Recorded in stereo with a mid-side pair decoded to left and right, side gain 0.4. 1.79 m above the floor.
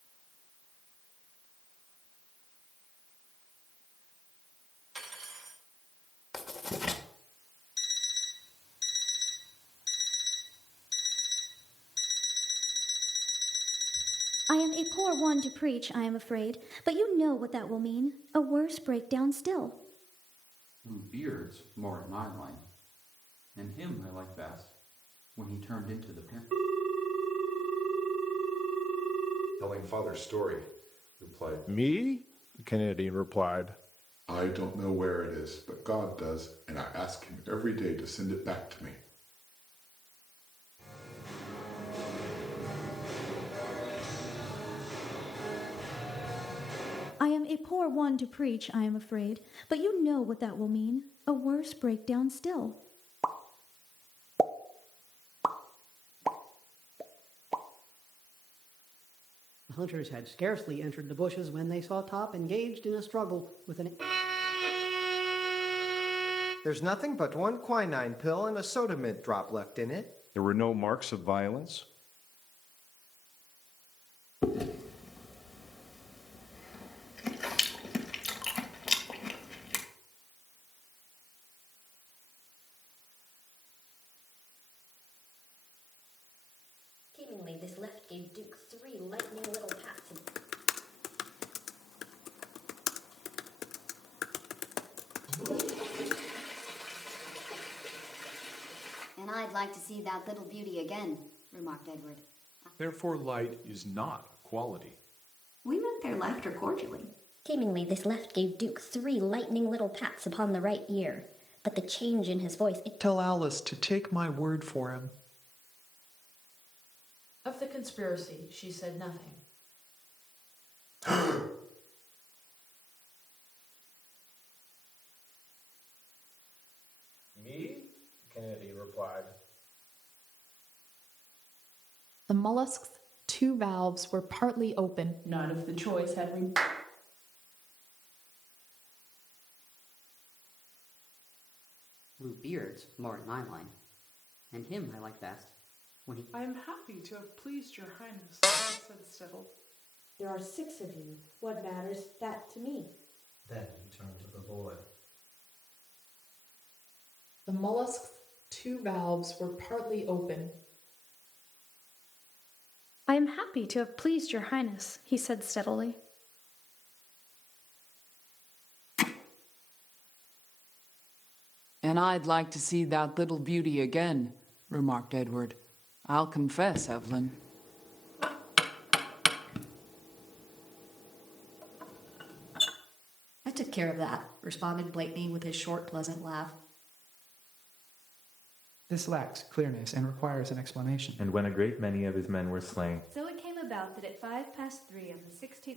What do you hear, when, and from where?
5.0 s cutlery clinking: 30° right, 4.5 m
6.3 s writing: 25° left, 2.5 m
7.8 s an alarm clock: 20° left, 4 m
14.5 s a woman speaking: 35° right, 1.1 m
20.8 s a man speaking: 15° right, 4 m
26.5 s a ringtone: 60° right, 3 m
29.6 s a man speaking: 45° right, 4 m
31.7 s a man speaking: 15° left, 0.6 m
34.3 s a man speaking: 10° right, 4 m
40.8 s singing: 15° right, 6 m
47.2 s a woman speaking: 40° left, 0.8 m
53.2 s a pop: 20° right, 1.2 m
59.7 s a man speaking: 55° right, 0.9 m
64.0 s a violin: 45° right, 1.5 m
66.7 s a man speaking: 10° left, 1.3 m
70.3 s a man speaking: 70° left, 0.7 m
74.4 s chewing: 25° left, 2.5 m
87.1 s a woman speaking: straight ahead, 8 m
89.2 s typing on a keyboard: 70° left, 0.6 m
95.3 s a toilet flushing: 5° left, 7.5 m
99.2 s a woman speaking: 10° left, 3.5 m
102.8 s a man speaking: 15° right, 1.6 m
105.7 s a woman speaking: 20° left, 5 m
107.5 s a woman speaking: 10° right, 2.0 m
113.0 s a woman speaking: 5° right, 1.4 m
117.5 s a woman speaking: 10° right, 6.5 m
121.0 s a gasp: 15° right, 6 m
127.3 s a man speaking: 5° left, 9.5 m
132.3 s a woman speaking: 45° right, 0.8 m
135.2 s a woman speaking: 65° right, 3.5 m
136.6 s a clap: 40° right, 1.5 m
142.2 s a man speaking: 20° left, 2 m
146.3 s a woman speaking: 5° right, 4 m
148.4 s a cupboard door: 15° left, 0.8 m
150.2 s a woman speaking: 20° left, 7 m
153.4 s a man speaking: 10° left, 6.5 m
157.5 s a woman speaking: 20° left, 8 m
163.1 s a woman speaking: 25° left, 1.2 m
169.0 s hammering: 65° left, 1.4 m
171.8 s a woman speaking: 10° right, 0.7 m
176.7 s knocking: 5° left, 1.5 m
183.4 s a woman speaking: 40° right, 2.5 m
188.9 s a man speaking: 60° right, 1.6 m
191.2 s a man speaking: 10° left, 1.2 m
193.1 s a woman speaking: 60° right, 2.5 m